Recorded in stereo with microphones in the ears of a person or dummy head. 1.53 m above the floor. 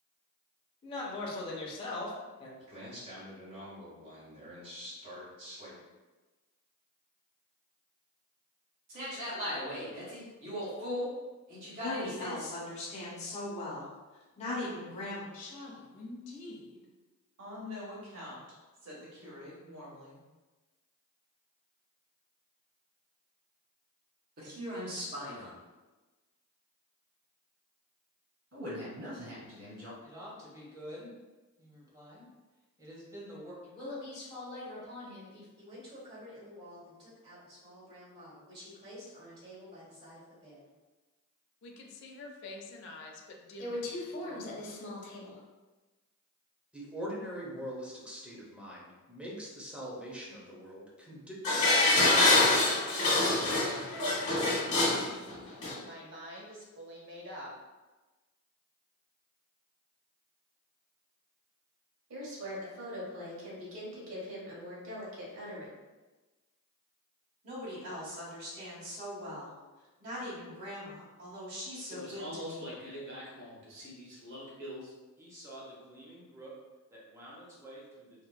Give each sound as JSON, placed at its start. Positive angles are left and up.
{"t": 0.8, "sound": "a man speaking", "side_deg": 35, "distance_m": 0.8}
{"t": 2.6, "sound": "a man speaking", "side_deg": -35, "distance_m": 1.7}
{"t": 8.9, "sound": "a man speaking", "side_deg": -40, "distance_m": 1.0}
{"t": 11.8, "sound": "a woman speaking", "side_deg": 35, "distance_m": 0.7}
{"t": 15.3, "sound": "a woman speaking", "side_deg": 50, "distance_m": 1.3}
{"t": 17.4, "sound": "a woman speaking", "side_deg": -80, "distance_m": 1.0}
{"t": 24.4, "sound": "a man speaking", "side_deg": -45, "distance_m": 1.0}
{"t": 28.5, "sound": "a man speaking", "side_deg": -80, "distance_m": 1.4}
{"t": 30.0, "sound": "a woman speaking", "side_deg": -15, "distance_m": 1.0}
{"t": 33.6, "sound": "a woman speaking", "side_deg": 45, "distance_m": 1.7}
{"t": 35.6, "sound": "a woman speaking", "side_deg": -25, "distance_m": 1.8}
{"t": 41.6, "sound": "a woman speaking", "side_deg": 65, "distance_m": 0.6}
{"t": 43.6, "sound": "a woman speaking", "side_deg": 55, "distance_m": 1.0}
{"t": 46.7, "sound": "a man speaking", "side_deg": 0, "distance_m": 0.6}
{"t": 51.4, "sound": "dishes clattering", "side_deg": 40, "distance_m": 1.0}
{"t": 55.8, "sound": "a woman speaking", "side_deg": -65, "distance_m": 0.7}
{"t": 62.1, "sound": "a woman speaking", "side_deg": -70, "distance_m": 1.0}
{"t": 67.4, "sound": "a woman speaking", "side_deg": -45, "distance_m": 1.2}
{"t": 71.9, "sound": "a man speaking", "side_deg": -60, "distance_m": 1.0}
{"t": 75.2, "sound": "a man speaking", "side_deg": -10, "distance_m": 0.8}